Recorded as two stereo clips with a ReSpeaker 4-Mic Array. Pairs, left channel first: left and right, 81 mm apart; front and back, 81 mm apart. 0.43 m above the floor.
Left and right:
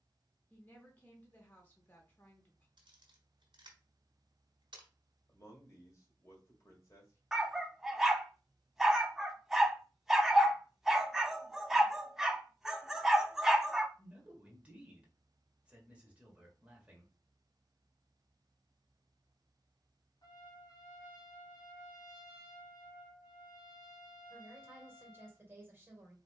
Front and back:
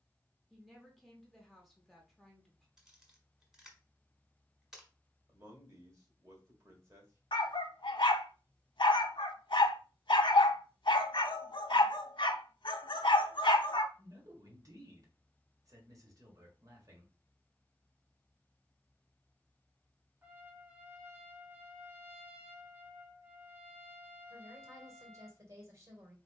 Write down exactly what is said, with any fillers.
He never came to the house without trying to... Among these was the princess. No, indeed, said Missus Dilber, laughing. Her very title suggests the days of chivalry.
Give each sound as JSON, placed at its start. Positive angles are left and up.
{"t": 0.5, "sound": "a woman speaking", "azimuth_deg": 90, "distance_m": 1.0}
{"t": 2.8, "sound": "a camera shutter", "azimuth_deg": -95, "distance_m": 1.3}
{"t": 5.3, "sound": "a man speaking", "azimuth_deg": 135, "distance_m": 1.8}
{"t": 7.3, "sound": "a dog barking", "azimuth_deg": -5, "distance_m": 0.6}
{"t": 14.0, "sound": "a man speaking", "azimuth_deg": -160, "distance_m": 1.6}
{"t": 20.2, "sound": "a trumpet", "azimuth_deg": 115, "distance_m": 1.2}
{"t": 24.3, "sound": "a woman speaking", "azimuth_deg": -145, "distance_m": 1.8}